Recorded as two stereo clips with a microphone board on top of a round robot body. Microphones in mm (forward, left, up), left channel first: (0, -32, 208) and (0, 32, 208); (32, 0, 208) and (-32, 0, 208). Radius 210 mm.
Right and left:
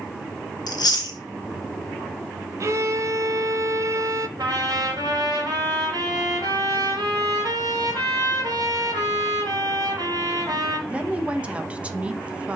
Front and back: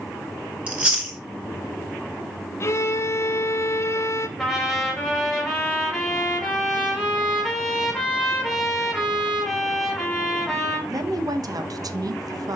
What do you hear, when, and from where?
0.7 s chewing: 105° right, 1.1 m
2.6 s a violin: 45° left, 0.6 m
4.4 s a trumpet: 85° left, 4 m
10.9 s a woman speaking: 160° left, 1.1 m